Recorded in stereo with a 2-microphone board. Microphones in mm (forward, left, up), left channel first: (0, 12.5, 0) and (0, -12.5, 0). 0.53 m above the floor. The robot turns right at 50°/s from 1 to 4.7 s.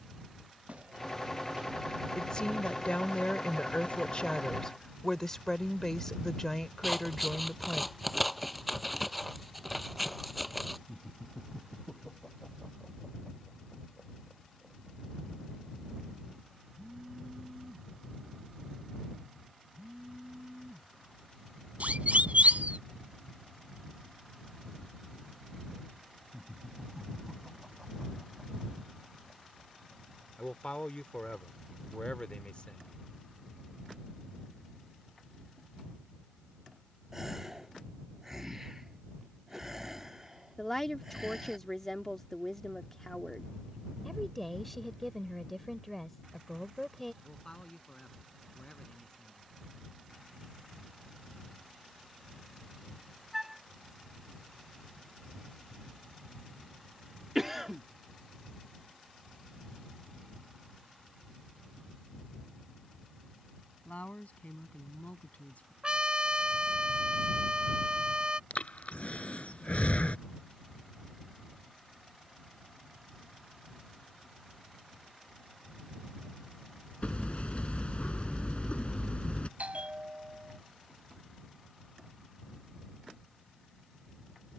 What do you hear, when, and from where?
0.3 s footsteps: 55° right (ahead or behind); by 2.8 s 20° left (ahead or behind)
2.1 s a woman speaking: 30° left; by 7.8 s 160° left
6.8 s scissors: 5° right (ahead or behind)
10.9 s laughter: 40° left (ahead or behind)
16.7 s a phone buzzing: 10° right (ahead or behind)
21.8 s a siren: 65° right (ahead or behind)
26.3 s laughter: 15° right (ahead or behind)
30.4 s a man speaking: 45° left (ahead or behind)
37.1 s a gasp: 15° right (ahead or behind)
40.6 s a woman speaking: 15° left (ahead or behind)
44.0 s a woman speaking: 5° left (ahead or behind)
47.2 s a man speaking: 30° left (ahead or behind)
53.3 s a flute: 10° right (ahead or behind)
57.4 s a cough: 10° right (ahead or behind)
63.9 s a woman speaking: 70° left (ahead or behind)
65.8 s a trumpet: 40° right (ahead or behind)
68.5 s breathing: 60° left (ahead or behind)
77.0 s hammering: 50° left (ahead or behind)
79.6 s a bell: 65° right (ahead or behind)